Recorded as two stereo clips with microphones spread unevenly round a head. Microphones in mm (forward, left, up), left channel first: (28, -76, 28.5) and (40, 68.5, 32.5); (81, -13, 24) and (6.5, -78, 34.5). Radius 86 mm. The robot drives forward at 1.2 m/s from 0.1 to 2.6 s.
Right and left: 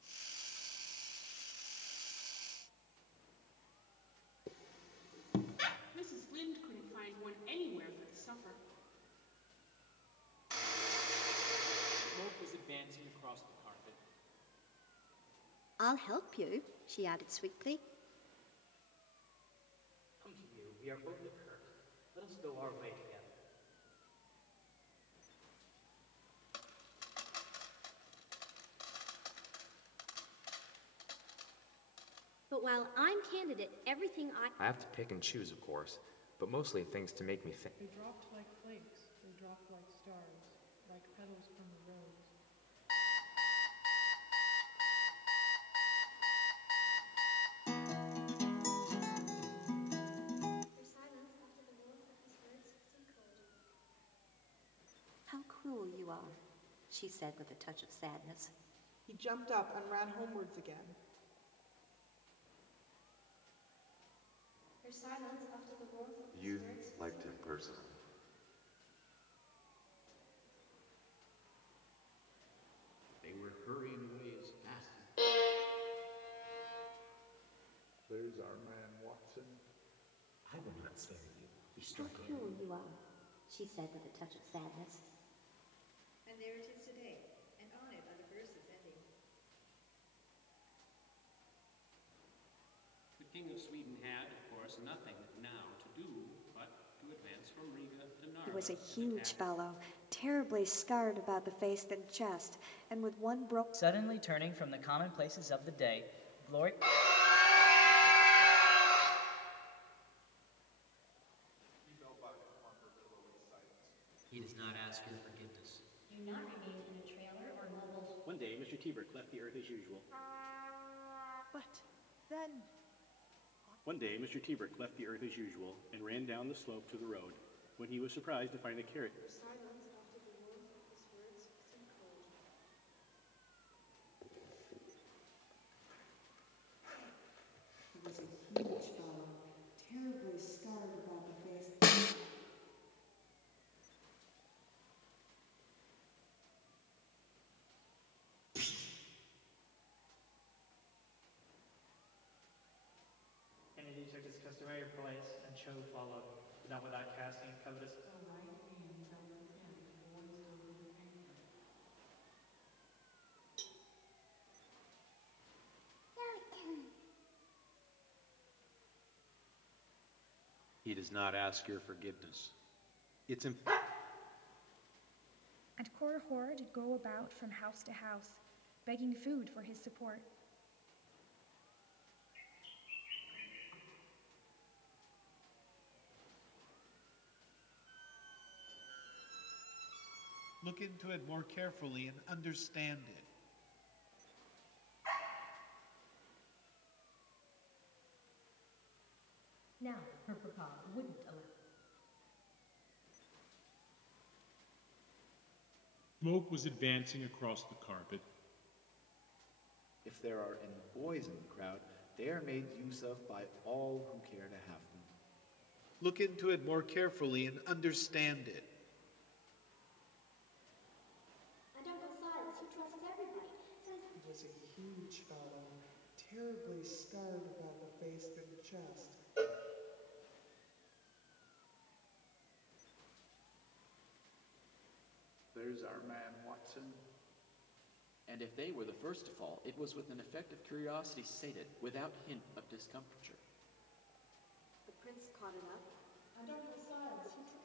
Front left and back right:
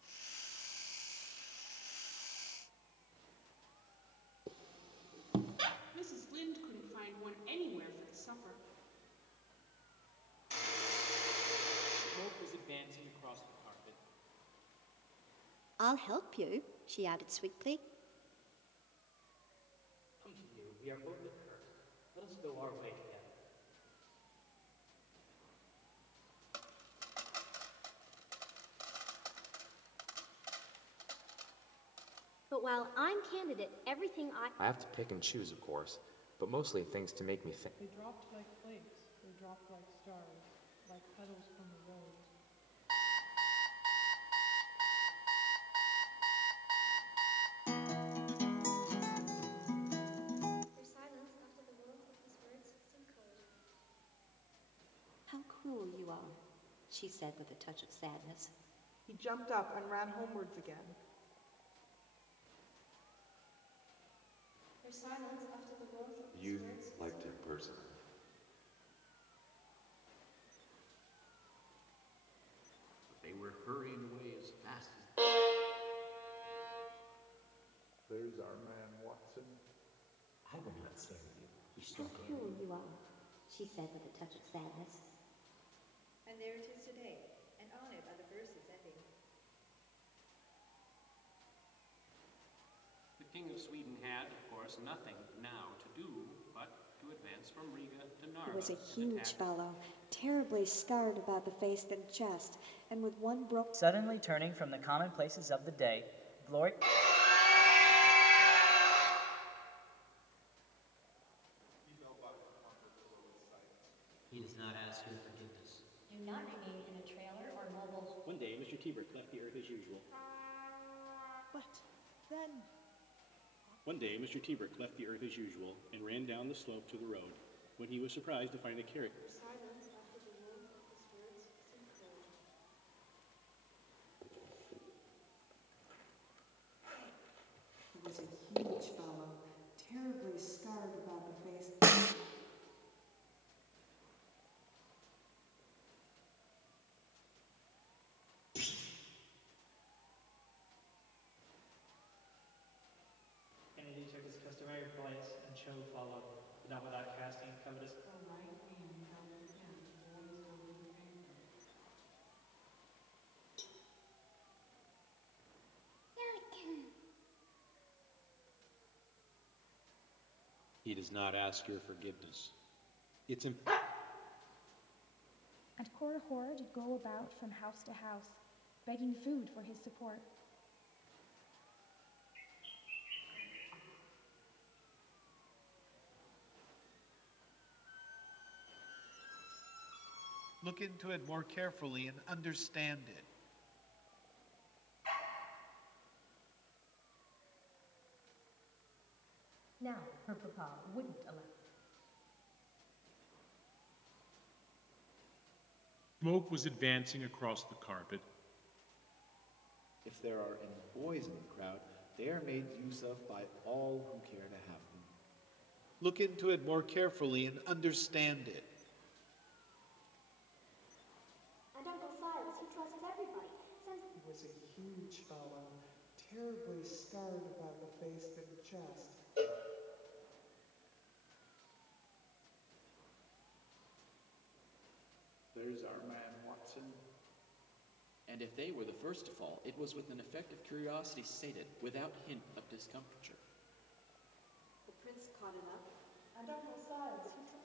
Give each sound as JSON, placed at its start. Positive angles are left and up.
{"t": 4.5, "sound": "a squeak", "azimuth_deg": -120, "distance_m": 0.7}
{"t": 5.9, "sound": "a woman speaking", "azimuth_deg": -135, "distance_m": 3.5}
{"t": 10.5, "sound": "a buzzer", "azimuth_deg": 180, "distance_m": 8.0}
{"t": 12.1, "sound": "a man speaking", "azimuth_deg": 155, "distance_m": 2.5}
{"t": 15.8, "sound": "a woman speaking", "azimuth_deg": -135, "distance_m": 0.5}
{"t": 20.2, "sound": "a man speaking", "azimuth_deg": 170, "distance_m": 5.0}
{"t": 26.5, "sound": "a dropped coin", "azimuth_deg": -90, "distance_m": 1.8}
{"t": 32.5, "sound": "a woman speaking", "azimuth_deg": 130, "distance_m": 0.7}
{"t": 34.6, "sound": "a man speaking", "azimuth_deg": -100, "distance_m": 0.8}
{"t": 37.8, "sound": "a woman speaking", "azimuth_deg": 125, "distance_m": 2.5}
{"t": 42.9, "sound": "an alarm clock", "azimuth_deg": -105, "distance_m": 1.5}
{"t": 47.7, "sound": "a guitar", "azimuth_deg": -25, "distance_m": 0.6}
{"t": 50.8, "sound": "a woman speaking", "azimuth_deg": -100, "distance_m": 5.0}
{"t": 55.3, "sound": "a woman speaking", "azimuth_deg": 160, "distance_m": 1.0}
{"t": 59.1, "sound": "a woman speaking", "azimuth_deg": 140, "distance_m": 1.2}
{"t": 64.8, "sound": "a woman speaking", "azimuth_deg": -140, "distance_m": 7.5}
{"t": 66.3, "sound": "a man speaking", "azimuth_deg": 175, "distance_m": 3.0}
{"t": 73.1, "sound": "a man speaking", "azimuth_deg": -85, "distance_m": 3.5}
{"t": 75.2, "sound": "a violin", "azimuth_deg": -75, "distance_m": 4.0}
{"t": 78.1, "sound": "a man speaking", "azimuth_deg": 145, "distance_m": 1.1}
{"t": 80.5, "sound": "a woman speaking", "azimuth_deg": 135, "distance_m": 1.9}
{"t": 81.9, "sound": "a woman speaking", "azimuth_deg": 155, "distance_m": 1.5}
{"t": 86.3, "sound": "a woman speaking", "azimuth_deg": -80, "distance_m": 5.0}
{"t": 93.2, "sound": "a man speaking", "azimuth_deg": -90, "distance_m": 3.0}
{"t": 98.5, "sound": "a woman speaking", "azimuth_deg": 170, "distance_m": 0.8}
{"t": 103.7, "sound": "a man speaking", "azimuth_deg": -80, "distance_m": 1.0}
{"t": 106.8, "sound": "a scream", "azimuth_deg": -160, "distance_m": 1.8}
{"t": 111.8, "sound": "a man speaking", "azimuth_deg": -160, "distance_m": 5.5}
{"t": 114.3, "sound": "a man speaking", "azimuth_deg": 110, "distance_m": 4.0}
{"t": 116.1, "sound": "a woman speaking", "azimuth_deg": -95, "distance_m": 9.5}
{"t": 118.3, "sound": "a man speaking", "azimuth_deg": 170, "distance_m": 1.1}
{"t": 120.1, "sound": "a trumpet", "azimuth_deg": 180, "distance_m": 2.5}
{"t": 121.5, "sound": "a woman speaking", "azimuth_deg": 170, "distance_m": 0.7}
{"t": 123.9, "sound": "a man speaking", "azimuth_deg": -175, "distance_m": 0.9}
{"t": 129.2, "sound": "a woman speaking", "azimuth_deg": -120, "distance_m": 5.5}
{"t": 134.2, "sound": "a zipper", "azimuth_deg": -115, "distance_m": 3.0}
{"t": 137.9, "sound": "a woman speaking", "azimuth_deg": -85, "distance_m": 4.0}
{"t": 141.8, "sound": "a snare drum", "azimuth_deg": -75, "distance_m": 0.8}
{"t": 148.6, "sound": "a clunk", "azimuth_deg": 160, "distance_m": 3.5}
{"t": 153.8, "sound": "a man speaking", "azimuth_deg": -155, "distance_m": 3.5}
{"t": 158.0, "sound": "a woman speaking", "azimuth_deg": -125, "distance_m": 9.0}
{"t": 163.6, "sound": "a cowbell", "azimuth_deg": 105, "distance_m": 1.0}
{"t": 166.2, "sound": "a child speaking", "azimuth_deg": -170, "distance_m": 1.4}
{"t": 170.8, "sound": "a man speaking", "azimuth_deg": 165, "distance_m": 0.7}
{"t": 173.7, "sound": "a dog barking", "azimuth_deg": 150, "distance_m": 0.8}
{"t": 175.8, "sound": "a woman speaking", "azimuth_deg": 85, "distance_m": 0.7}
{"t": 182.3, "sound": "a bird", "azimuth_deg": -100, "distance_m": 5.0}
{"t": 187.9, "sound": "a squeak", "azimuth_deg": 140, "distance_m": 2.0}
{"t": 190.6, "sound": "a man speaking", "azimuth_deg": -55, "distance_m": 0.7}
{"t": 195.0, "sound": "a dog barking", "azimuth_deg": -170, "distance_m": 4.5}
{"t": 199.8, "sound": "a woman speaking", "azimuth_deg": -90, "distance_m": 1.8}
{"t": 206.2, "sound": "a man speaking", "azimuth_deg": -55, "distance_m": 1.0}
{"t": 210.1, "sound": "a man speaking", "azimuth_deg": -145, "distance_m": 1.7}
{"t": 216.0, "sound": "a man speaking", "azimuth_deg": -115, "distance_m": 0.7}
{"t": 221.7, "sound": "a woman speaking", "azimuth_deg": -80, "distance_m": 6.5}
{"t": 224.2, "sound": "a woman speaking", "azimuth_deg": 130, "distance_m": 2.5}
{"t": 229.4, "sound": "a cowbell", "azimuth_deg": -175, "distance_m": 1.8}
{"t": 235.5, "sound": "a man speaking", "azimuth_deg": 170, "distance_m": 2.5}
{"t": 238.3, "sound": "a man speaking", "azimuth_deg": -160, "distance_m": 1.3}
{"t": 244.9, "sound": "a woman speaking", "azimuth_deg": -160, "distance_m": 3.5}
{"t": 246.3, "sound": "a woman speaking", "azimuth_deg": -80, "distance_m": 9.5}